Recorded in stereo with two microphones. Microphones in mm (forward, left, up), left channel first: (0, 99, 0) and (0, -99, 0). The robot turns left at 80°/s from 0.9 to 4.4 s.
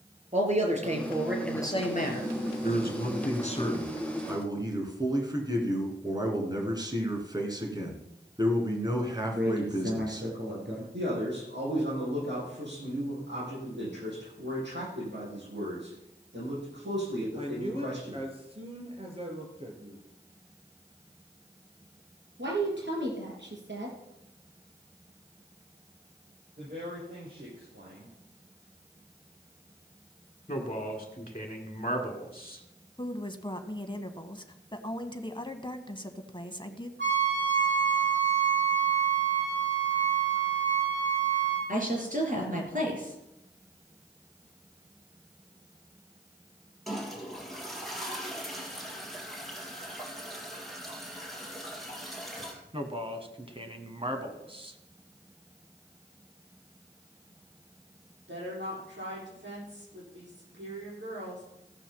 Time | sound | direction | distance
0.3 | a man speaking | 140° right | 3.5 m
2.6 | a man speaking | 115° left | 2.5 m
9.2 | a man speaking | 65° right (ahead or behind) | 4 m
10.9 | a man speaking | 75° right (ahead or behind) | 8.5 m
17.4 | a man speaking | 30° right (ahead or behind) | 3.5 m
22.4 | a woman speaking | 75° right (ahead or behind) | 5 m
26.6 | a woman speaking | 55° right (ahead or behind) | 9.5 m
30.5 | a man speaking | 30° left (ahead or behind) | 1.8 m
33.0 | a woman speaking | 25° left (ahead or behind) | 1.1 m
37.0 | a trumpet | 80° right | 5.5 m
41.7 | a woman speaking | 45° right (ahead or behind) | 4 m
46.9 | a toilet flushing | centre (ahead or behind) | 4 m
52.7 | a man speaking | 30° right (ahead or behind) | 1.5 m
58.3 | a woman speaking | 80° right | 8 m